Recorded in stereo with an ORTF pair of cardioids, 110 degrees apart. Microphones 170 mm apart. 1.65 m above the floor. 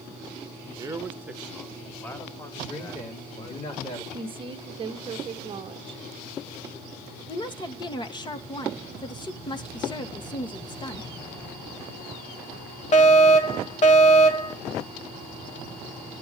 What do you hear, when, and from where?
0.8 s a man speaking: 20° right, 1.6 m; by 3.7 s 30° left, 3.5 m
2.7 s a man speaking: 40° left, 4 m
4.1 s a woman speaking: 30° right, 1.4 m
7.3 s a woman speaking: 25° left, 1.9 m
12.9 s a fire alarm: 45° left, 2 m